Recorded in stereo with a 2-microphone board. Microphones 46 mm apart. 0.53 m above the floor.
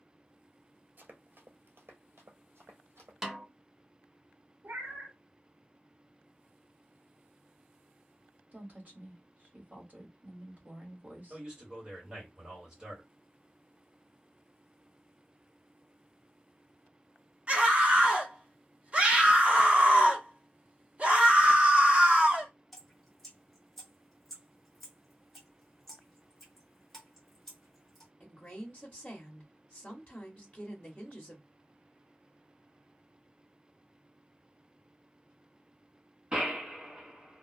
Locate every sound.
1.0 s running footsteps: 45° right (ahead or behind), 0.6 m; by 3.1 s 55° right (ahead or behind), 1.5 m
3.2 s a snare drum: 10° right (ahead or behind), 0.7 m
4.6 s a cat meowing: 55° right (ahead or behind), 0.8 m
8.5 s a woman speaking: 35° right (ahead or behind), 1.3 m
11.3 s a man speaking: 15° right (ahead or behind), 1.9 m
17.5 s a scream: 25° right (ahead or behind), 1.0 m
22.7 s dripping: 5° left (ahead or behind), 1.3 m
28.2 s a woman speaking: 25° left (ahead or behind), 0.8 m
36.3 s a gunshot: 20° right (ahead or behind), 1.4 m